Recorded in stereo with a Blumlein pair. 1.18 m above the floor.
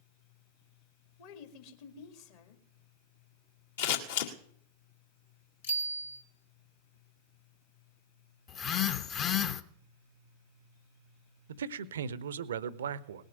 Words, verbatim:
Where do you think she can be, sir? The picture painted was a rather black one.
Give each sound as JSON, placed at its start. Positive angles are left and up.
{"t": 1.2, "sound": "a woman speaking", "azimuth_deg": 50, "distance_m": 2.0}
{"t": 3.8, "sound": "scissors", "azimuth_deg": 60, "distance_m": 2.0}
{"t": 5.6, "sound": "a bicycle bell", "azimuth_deg": 65, "distance_m": 2.5}
{"t": 8.5, "sound": "a phone buzzing", "azimuth_deg": 30, "distance_m": 0.9}
{"t": 11.5, "sound": "a man speaking", "azimuth_deg": -65, "distance_m": 0.7}